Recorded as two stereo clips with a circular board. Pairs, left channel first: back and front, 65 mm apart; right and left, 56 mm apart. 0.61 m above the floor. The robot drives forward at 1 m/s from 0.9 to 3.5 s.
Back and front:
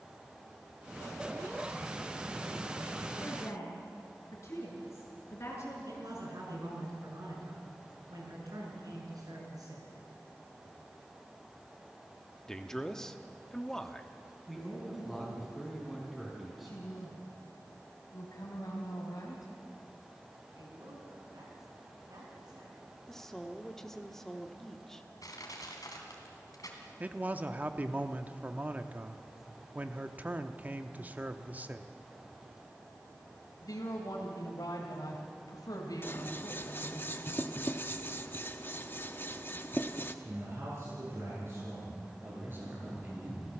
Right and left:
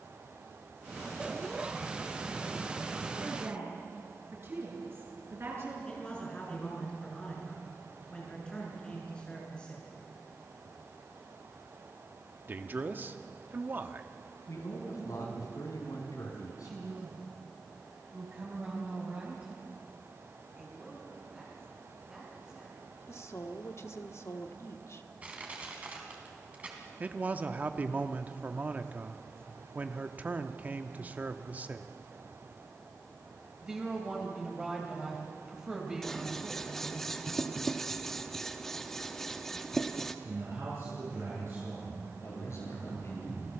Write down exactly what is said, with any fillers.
For two days, the back said it was a happy moment for Monica when her turn came to serve the sick. Dangerous? And why? The old lot of thirty-one turkeys. She will, will come around all right? It will go back. That is the soul which is in the soul of each. It was a happy moment for Monica when her turn came to serve the sick. The Earl wanted me to ride, but I prefer being on foot. In the house of the dragon swarm, a listener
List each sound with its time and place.
3.2 s a woman speaking: 130° left, 6.5 m; by 5.8 s 135° left, 6.5 m
5.8 s a man speaking: 15° right, 7 m
12.5 s a man speaking: 105° left, 1.0 m
14.5 s a man speaking: 90° right, 5.5 m
16.6 s a woman speaking: 145° left, 3.5 m
20.6 s a man speaking: 10° left, 7 m
23.1 s a woman speaking: 100° right, 1.2 m
25.2 s crushing: 155° left, 3 m
27.0 s a man speaking: 50° left, 0.9 m
33.6 s a woman speaking: 165° left, 3.5 m
36.0 s scissors: 170° right, 1.0 m
40.2 s a man speaking: 50° left, 6 m
42.2 s a man speaking: 55° right, 10 m